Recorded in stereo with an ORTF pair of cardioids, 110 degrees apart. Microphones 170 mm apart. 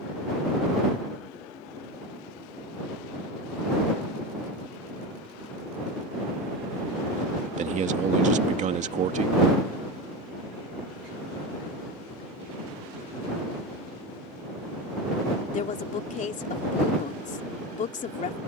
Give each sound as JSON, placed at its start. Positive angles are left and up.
{"t": 7.6, "sound": "a man speaking", "azimuth_deg": -45}
{"t": 15.5, "sound": "a woman speaking", "azimuth_deg": 45}